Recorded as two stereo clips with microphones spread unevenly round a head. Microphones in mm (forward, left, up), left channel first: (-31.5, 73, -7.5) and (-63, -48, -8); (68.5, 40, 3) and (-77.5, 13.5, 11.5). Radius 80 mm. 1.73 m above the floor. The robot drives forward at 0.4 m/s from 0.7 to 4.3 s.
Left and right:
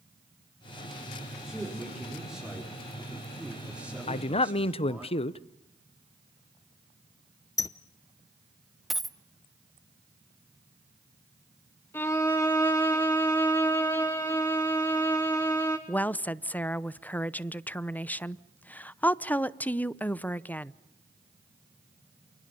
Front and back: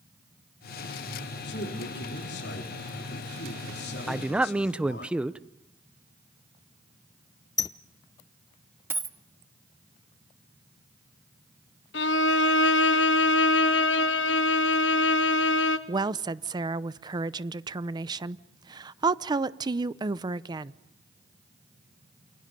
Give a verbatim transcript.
I do not mean to impute. Well, said Sarah with courage and determination, I'll tell it to you over again.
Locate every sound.
1.4 s a man speaking: 15° right, 4.5 m; by 5.1 s 25° right, 3.5 m
4.1 s a man speaking: 105° left, 0.9 m; by 5.4 s 110° left, 0.9 m
7.6 s a squeak: 55° left, 0.6 m
8.9 s a dropped coin: 170° left, 1.1 m
11.9 s a violin: straight ahead, 1.5 m
15.9 s a woman speaking: 145° left, 0.7 m